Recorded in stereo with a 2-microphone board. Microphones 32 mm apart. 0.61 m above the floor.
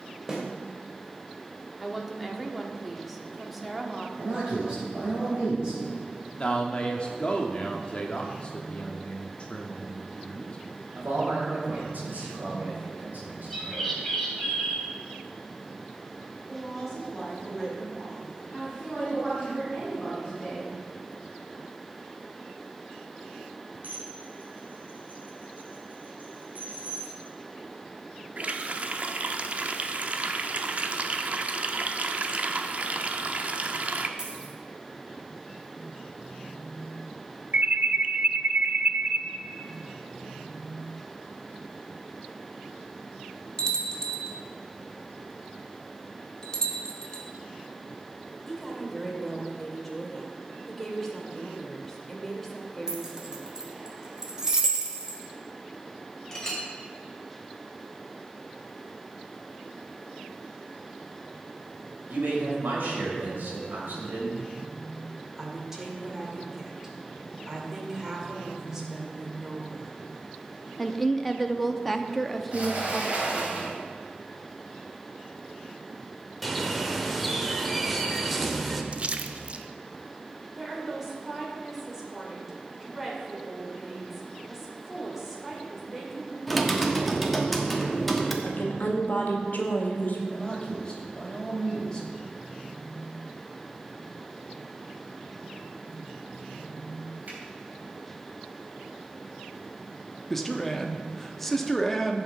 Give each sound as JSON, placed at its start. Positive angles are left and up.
{"t": 0.3, "sound": "a snare drum", "side_deg": -15, "distance_m": 2.0}
{"t": 1.8, "sound": "a woman speaking", "side_deg": -5, "distance_m": 1.3}
{"t": 4.2, "sound": "a man speaking", "side_deg": -30, "distance_m": 3.5}
{"t": 6.4, "sound": "a man speaking", "side_deg": 35, "distance_m": 1.0}
{"t": 10.9, "sound": "a man speaking", "side_deg": -65, "distance_m": 3.0}
{"t": 13.5, "sound": "a bird", "side_deg": 5, "distance_m": 4.0}
{"t": 16.5, "sound": "a woman speaking", "side_deg": -5, "distance_m": 4.0}
{"t": 18.5, "sound": "a woman speaking", "side_deg": 0, "distance_m": 4.0}
{"t": 23.8, "sound": "dishes clattering", "side_deg": -50, "distance_m": 3.0}
{"t": 28.4, "sound": "a running tap", "side_deg": -45, "distance_m": 0.7}
{"t": 34.2, "sound": "a dropped coin", "side_deg": -25, "distance_m": 3.5}
{"t": 37.5, "sound": "an alarm", "side_deg": -45, "distance_m": 0.7}
{"t": 43.6, "sound": "a bell", "side_deg": 20, "distance_m": 1.6}
{"t": 48.5, "sound": "a woman speaking", "side_deg": 5, "distance_m": 2.0}
{"t": 52.9, "sound": "keys jangling", "side_deg": -20, "distance_m": 1.7}
{"t": 56.3, "sound": "a clink", "side_deg": 15, "distance_m": 2.0}
{"t": 62.1, "sound": "a man speaking", "side_deg": -70, "distance_m": 3.0}
{"t": 65.4, "sound": "a woman speaking", "side_deg": -15, "distance_m": 2.0}
{"t": 70.8, "sound": "a woman speaking", "side_deg": 0, "distance_m": 0.6}
{"t": 72.5, "sound": "a sliding door", "side_deg": -40, "distance_m": 2.5}
{"t": 76.4, "sound": "a bird", "side_deg": 0, "distance_m": 1.0}
{"t": 78.9, "sound": "a splash", "side_deg": -40, "distance_m": 0.6}
{"t": 80.6, "sound": "a woman speaking", "side_deg": -10, "distance_m": 2.5}
{"t": 86.5, "sound": "typing on a keyboard", "side_deg": 0, "distance_m": 1.1}
{"t": 88.4, "sound": "a woman speaking", "side_deg": 60, "distance_m": 1.7}
{"t": 90.3, "sound": "a man speaking", "side_deg": 20, "distance_m": 3.0}
{"t": 97.3, "sound": "a finger snap", "side_deg": -50, "distance_m": 3.5}
{"t": 100.3, "sound": "a man speaking", "side_deg": 5, "distance_m": 0.8}